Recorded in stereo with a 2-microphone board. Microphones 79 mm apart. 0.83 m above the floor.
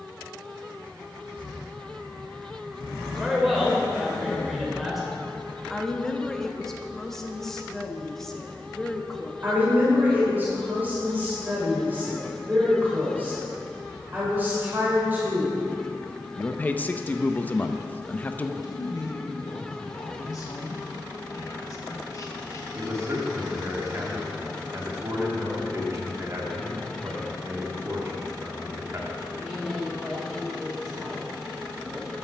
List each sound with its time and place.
3.2 s a man speaking: 5° right (ahead or behind), 2.5 m
5.7 s a woman speaking: 5° left (ahead or behind), 1.0 m
9.4 s a woman speaking: 25° right (ahead or behind), 3.5 m
16.4 s a man speaking: 20° left (ahead or behind), 0.6 m
18.6 s a man speaking: 50° left (ahead or behind), 1.9 m
22.8 s a man speaking: 40° right (ahead or behind), 2 m
29.3 s a woman speaking: 5° right (ahead or behind), 1.7 m